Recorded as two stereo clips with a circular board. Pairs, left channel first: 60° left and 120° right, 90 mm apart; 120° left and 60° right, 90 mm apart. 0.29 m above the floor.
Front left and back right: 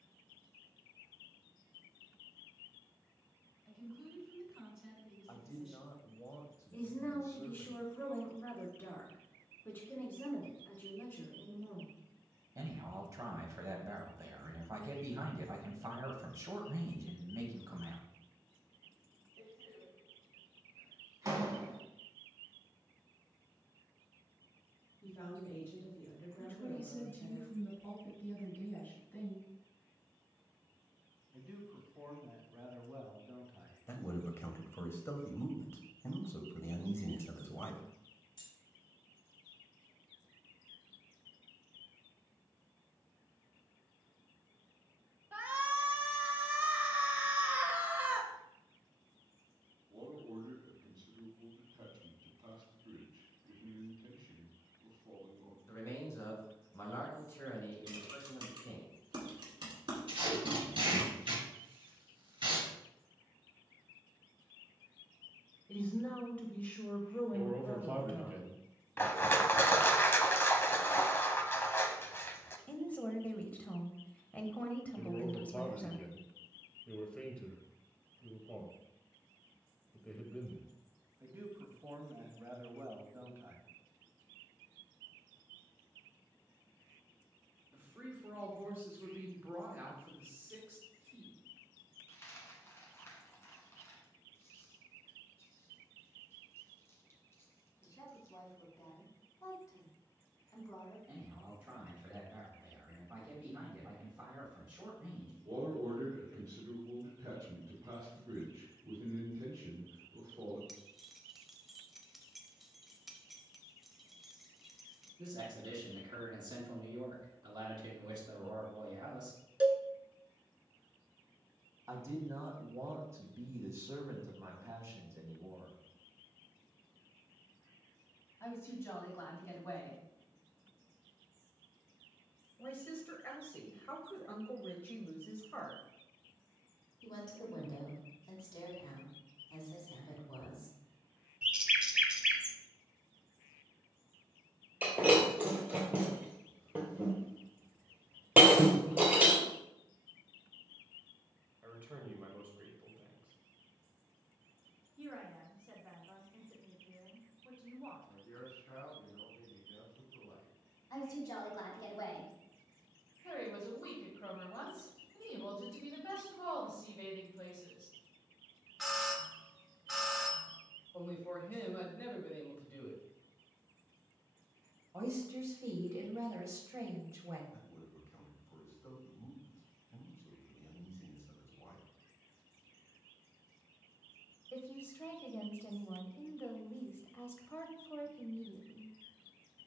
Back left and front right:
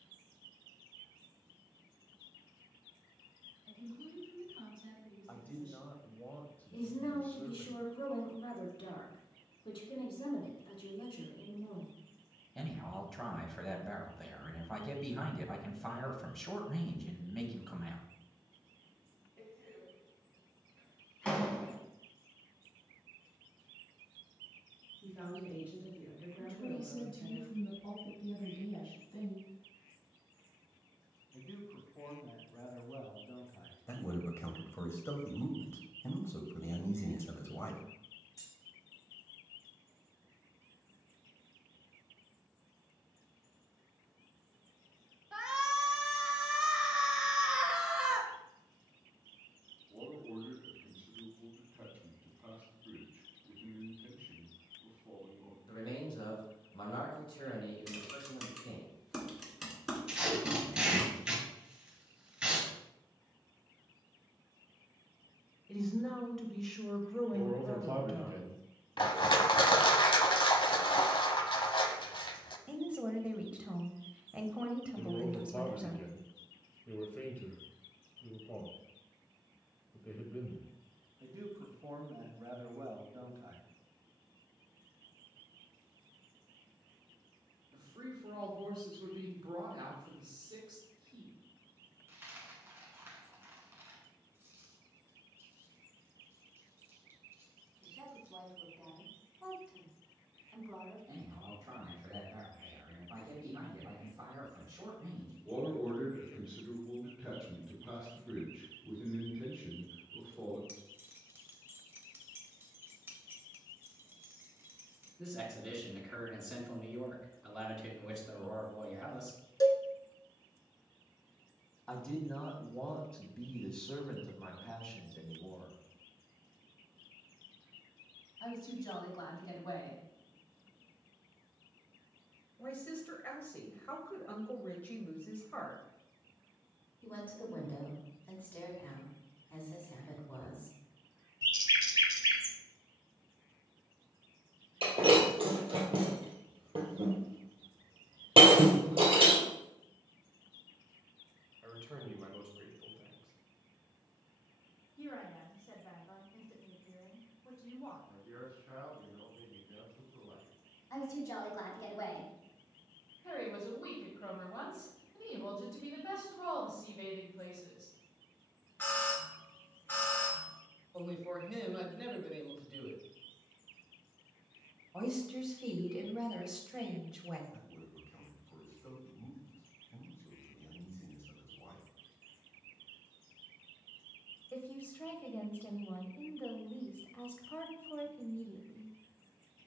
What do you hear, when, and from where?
3.6 s a woman speaking: 35° right, 3.5 m
5.3 s a man speaking: 65° left, 1.1 m
6.7 s a woman speaking: 125° left, 2.5 m
12.6 s a man speaking: 155° right, 1.4 m
19.4 s a door slam: 165° right, 1.6 m
25.0 s a woman speaking: 10° left, 2.5 m
26.4 s a woman speaking: 125° left, 3 m
31.3 s a man speaking: 165° left, 1.8 m
33.9 s a man speaking: 90° left, 1.0 m
38.4 s keys jangling: 75° left, 1.7 m
45.3 s a shout: 125° right, 1.1 m
49.9 s a man speaking: 130° right, 1.7 m
55.7 s a man speaking: 115° left, 2.5 m
57.9 s typing on a keyboard: 150° right, 2 m
60.1 s tape being pulled: 140° right, 2.5 m
65.7 s a woman speaking: 40° left, 0.9 m
67.3 s a man speaking: 70° right, 1.4 m
69.0 s crushing: 120° left, 0.6 m
72.7 s a woman speaking: 5° left, 1.0 m
75.0 s a man speaking: 115° left, 1.2 m
81.2 s a man speaking: 75° right, 1.6 m
87.7 s a woman speaking: 45° right, 2.5 m
92.1 s a dropped coin: straight ahead, 1.6 m
97.8 s a woman speaking: 15° left, 2.5 m
101.1 s a man speaking: 65° right, 1.9 m
105.5 s a man speaking: 150° right, 2.5 m
110.7 s keys jangling: 35° right, 0.9 m
115.2 s a man speaking: 150° right, 2 m
119.6 s a cowbell: 165° left, 0.8 m
121.9 s a man speaking: 165° right, 1.8 m
128.4 s a woman speaking: 110° left, 2.5 m
132.6 s a woman speaking: 85° left, 1.1 m
137.0 s a woman speaking: 55° left, 2.5 m
141.4 s a bird: 45° right, 0.9 m
144.8 s breaking glass: 45° right, 2 m
151.6 s a man speaking: 120° right, 1.2 m
155.0 s a woman speaking: 165° left, 3 m
158.1 s a man speaking: 5° left, 3 m
160.9 s a woman speaking: 85° left, 2.5 m
163.2 s a woman speaking: 95° left, 1.8 m
168.8 s a doorbell: 150° left, 1.5 m
170.9 s a man speaking: 25° left, 1.5 m
174.9 s a woman speaking: 140° right, 1.5 m
177.5 s a man speaking: 90° left, 1.6 m
184.5 s a woman speaking: 85° left, 1.0 m